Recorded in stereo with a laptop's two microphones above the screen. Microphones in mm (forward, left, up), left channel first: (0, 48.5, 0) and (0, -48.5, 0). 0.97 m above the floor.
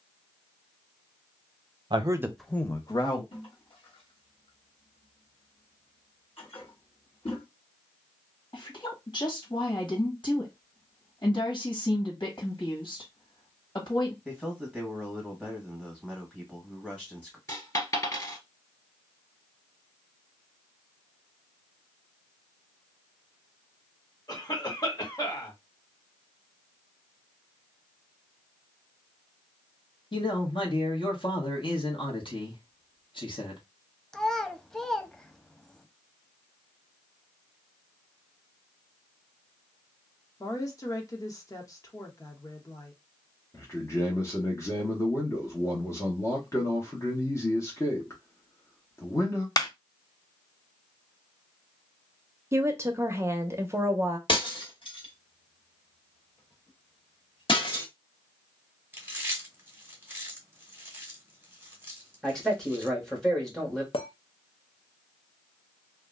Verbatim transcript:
I heard the puma growling. I forget just why I didn't do it, and Darcy seemed a bit confused. A point... They felt that they were a little better than those meadow people who rushed and screamed. You know, my dear, your father is an oddity, she said. I want a pig. Marius directed his steps toward that red light. After Jameson examined the windows, one was unlocked and offered an easy escape. The window... Hewitt took her hand, and for a while... I expect he was right, for fairies don't live...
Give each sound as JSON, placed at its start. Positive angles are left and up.
{"t": 1.9, "sound": "a man speaking", "side_deg": -55, "distance_m": 0.7}
{"t": 3.3, "sound": "a toilet flushing", "side_deg": 75, "distance_m": 1.4}
{"t": 8.5, "sound": "a woman speaking", "side_deg": 50, "distance_m": 1.5}
{"t": 14.2, "sound": "a man speaking", "side_deg": 10, "distance_m": 1.1}
{"t": 17.5, "sound": "a dropped coin", "side_deg": 35, "distance_m": 1.7}
{"t": 24.3, "sound": "a cough", "side_deg": 40, "distance_m": 1.4}
{"t": 30.1, "sound": "a man speaking", "side_deg": 60, "distance_m": 1.0}
{"t": 34.1, "sound": "a child speaking", "side_deg": 5, "distance_m": 0.6}
{"t": 40.4, "sound": "a woman speaking", "side_deg": 35, "distance_m": 0.8}
{"t": 43.5, "sound": "a man speaking", "side_deg": 30, "distance_m": 0.8}
{"t": 49.6, "sound": "a clap", "side_deg": 40, "distance_m": 0.6}
{"t": 52.5, "sound": "a woman speaking", "side_deg": -25, "distance_m": 0.6}
{"t": 54.3, "sound": "breaking glass", "side_deg": 65, "distance_m": 1.1}
{"t": 58.9, "sound": "chewing", "side_deg": -20, "distance_m": 0.9}
{"t": 62.2, "sound": "a man speaking", "side_deg": 5, "distance_m": 0.9}
{"t": 63.9, "sound": "a clink", "side_deg": 70, "distance_m": 0.5}